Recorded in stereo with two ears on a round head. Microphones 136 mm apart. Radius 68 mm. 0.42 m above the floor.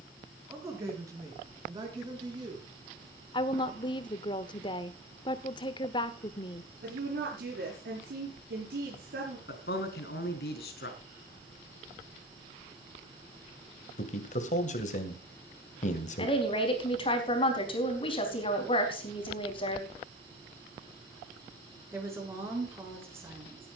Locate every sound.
0.5 s a man speaking: 20° right (ahead or behind), 6 m; by 2.7 s 30° right (ahead or behind), 6.5 m
3.3 s a woman speaking: 30° left (ahead or behind), 1.1 m
6.8 s a woman speaking: 75° right (ahead or behind), 8 m
9.5 s a man speaking: 75° left (ahead or behind), 3.5 m
14.0 s a man speaking: 50° left (ahead or behind), 2.5 m
16.2 s a woman speaking: 35° left (ahead or behind), 4.5 m
21.9 s a woman speaking: 15° right (ahead or behind), 7 m